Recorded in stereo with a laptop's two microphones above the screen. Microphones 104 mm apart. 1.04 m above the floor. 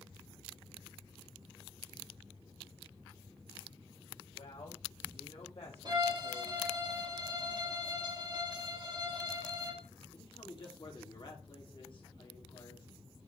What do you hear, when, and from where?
4.3 s a woman speaking: 70° left (ahead or behind), 3 m; by 6.7 s 80° left, 1.0 m
5.8 s a violin: 45° right (ahead or behind), 1.4 m
10.1 s a man speaking: 55° left (ahead or behind), 2.5 m